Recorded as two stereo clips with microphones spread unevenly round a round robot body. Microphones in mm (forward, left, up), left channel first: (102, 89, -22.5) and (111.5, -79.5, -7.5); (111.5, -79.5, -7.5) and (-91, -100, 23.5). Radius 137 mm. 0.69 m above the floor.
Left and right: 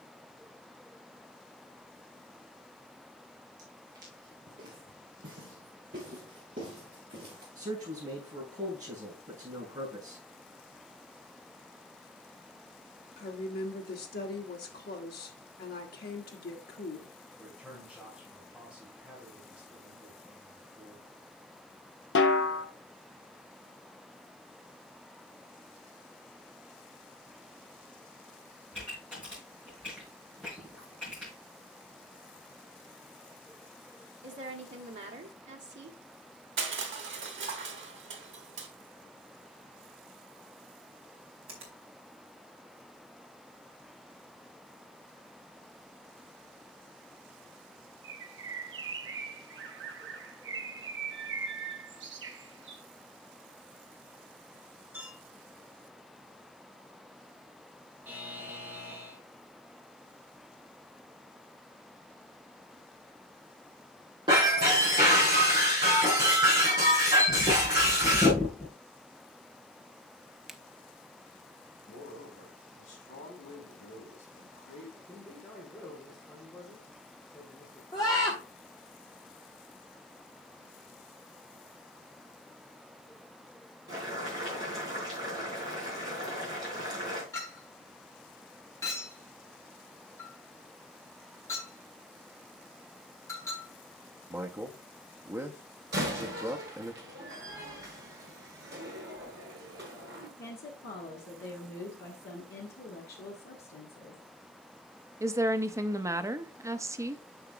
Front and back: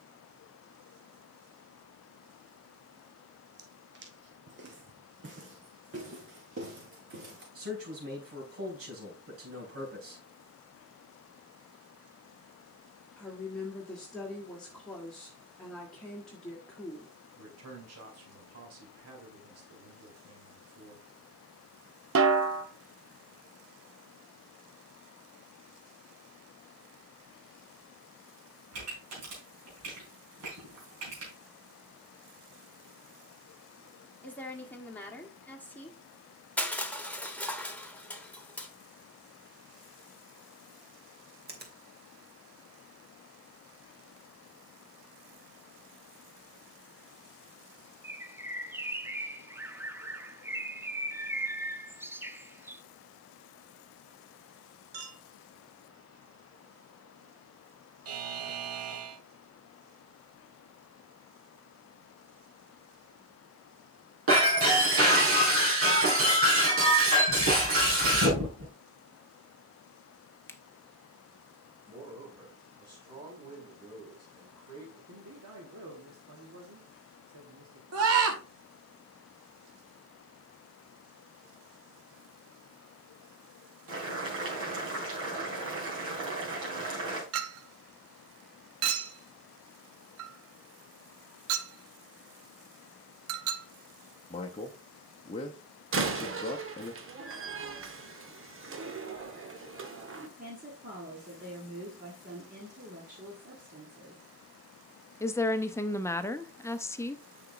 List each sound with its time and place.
3.6 s footsteps: 145° right, 2 m
7.5 s a man speaking: 155° right, 4 m
13.2 s a woman speaking: 90° left, 1.6 m
17.4 s a man speaking: straight behind, 2.5 m
22.1 s a snare drum: 140° left, 0.5 m
28.7 s a pop: straight behind, 4 m
34.2 s a woman speaking: 75° right, 1.3 m
36.6 s crushing: 75° right, 1.3 m
41.5 s a finger snap: 130° right, 2.5 m
48.0 s a bird: 90° right, 0.8 m
54.9 s a clink: 170° right, 1.3 m
58.0 s a buzzer: 170° right, 1.4 m
64.3 s breaking glass: 160° right, 4 m
67.3 s breathing: 175° left, 3.5 m
70.5 s a finger snap: 10° left, 0.5 m
71.9 s a man speaking: 120° left, 3.5 m
75.1 s a man speaking: 165° left, 1.8 m
77.9 s a scream: 165° left, 1.1 m
83.9 s boiling: 155° right, 3.5 m
87.3 s a clink: 170° left, 0.6 m
94.3 s a man speaking: 15° right, 0.6 m
95.9 s a door slam: 145° right, 1.3 m
100.4 s a woman speaking: 120° left, 1.5 m
105.2 s a woman speaking: 25° right, 0.5 m